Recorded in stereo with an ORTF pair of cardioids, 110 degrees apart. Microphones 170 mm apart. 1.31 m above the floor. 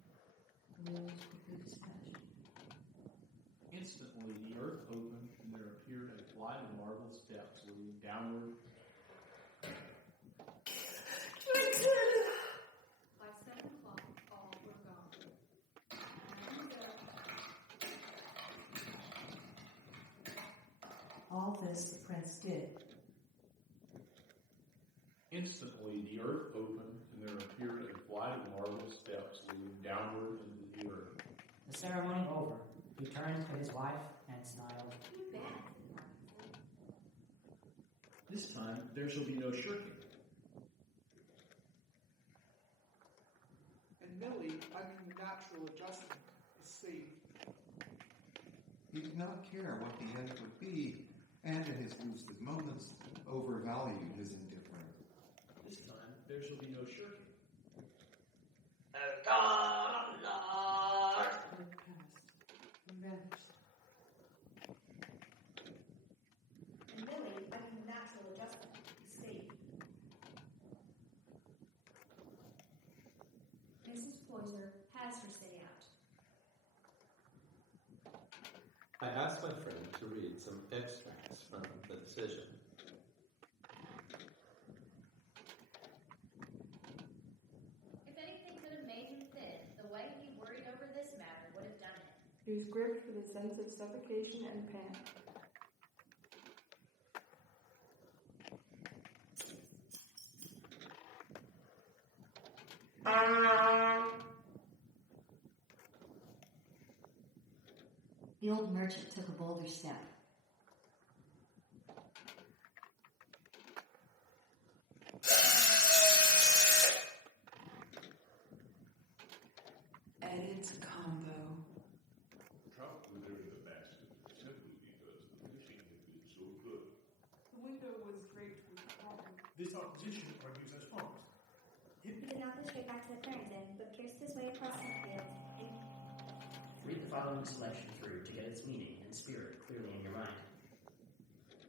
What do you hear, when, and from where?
0.8 s a woman speaking: 65° left, 1.0 m
3.7 s a man speaking: 40° right, 0.9 m
8.6 s a cupboard door: 30° left, 0.5 m
10.7 s a sneeze: 55° left, 0.7 m
13.2 s a woman speaking: 60° left, 0.7 m
15.9 s typing on a keyboard: 35° right, 0.8 m
21.3 s a woman speaking: 65° left, 0.9 m
25.3 s a man speaking: 30° right, 0.7 m
31.7 s a man speaking: 10° right, 0.7 m
35.1 s a woman speaking: 55° right, 0.7 m
38.3 s a man speaking: 50° right, 0.9 m
44.0 s a woman speaking: 40° right, 0.5 m
48.9 s a man speaking: 65° left, 1.0 m
55.6 s a man speaking: 65° left, 0.7 m
58.9 s singing: 35° right, 0.7 m
61.5 s a woman speaking: 60° left, 0.8 m
66.9 s a woman speaking: 65° left, 0.8 m
73.8 s a woman speaking: 70° right, 0.8 m
79.0 s a man speaking: 40° right, 0.6 m
88.1 s a woman speaking: 65° right, 0.8 m
92.5 s a woman speaking: 15° right, 0.5 m
99.4 s scissors: 45° right, 0.8 m
103.0 s a trumpet: 15° right, 0.6 m
108.4 s a woman speaking: 40° right, 1.0 m
115.2 s a drill: 70° left, 1.0 m
120.2 s a woman speaking: 60° right, 0.6 m
122.7 s a man speaking: 25° right, 0.7 m
127.5 s a woman speaking: 45° left, 0.7 m
129.6 s a man speaking: 50° left, 0.7 m
132.2 s a woman speaking: 45° right, 0.7 m
134.7 s a microwave: 10° right, 0.5 m
136.8 s a man speaking: 60° left, 0.7 m